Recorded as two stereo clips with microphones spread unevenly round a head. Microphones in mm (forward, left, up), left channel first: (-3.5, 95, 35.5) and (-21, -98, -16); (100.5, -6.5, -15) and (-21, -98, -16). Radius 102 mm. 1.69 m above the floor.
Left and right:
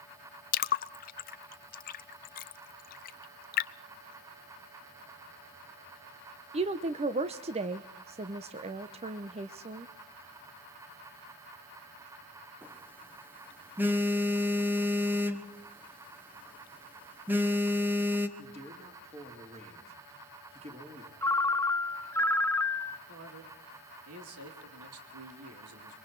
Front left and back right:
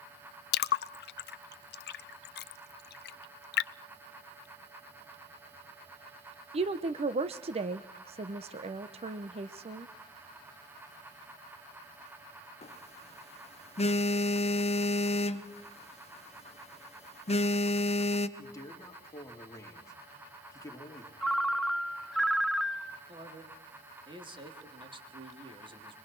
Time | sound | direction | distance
0.5 | a splash | 45° left | 0.5 m
6.5 | a woman speaking | 160° right | 0.7 m
12.6 | a phone buzzing | 10° right | 1.0 m
18.4 | a man speaking | 30° right | 3.5 m
21.2 | a ringtone | 125° left | 0.7 m
23.1 | a man speaking | 85° right | 3.5 m